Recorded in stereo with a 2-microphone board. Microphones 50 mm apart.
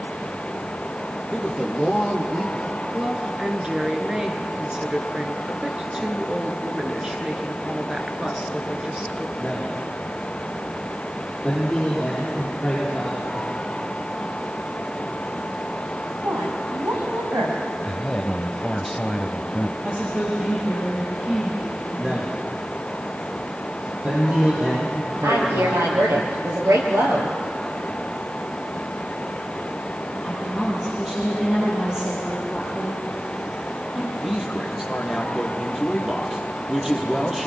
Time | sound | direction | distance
1.3 | a man speaking | 5° left (ahead or behind) | 3.5 m
2.9 | a woman speaking | 15° right (ahead or behind) | 3 m
9.4 | a man speaking | 10° left (ahead or behind) | 7 m
16.2 | a woman speaking | 55° right (ahead or behind) | 6 m
17.8 | a man speaking | 5° left (ahead or behind) | 1.0 m
19.8 | a woman speaking | 25° right (ahead or behind) | 7 m
22.0 | a man speaking | 35° right (ahead or behind) | 8.5 m
25.2 | a woman speaking | 75° right (ahead or behind) | 5 m
30.2 | a woman speaking | 15° right (ahead or behind) | 6.5 m
34.2 | a man speaking | 10° right (ahead or behind) | 5 m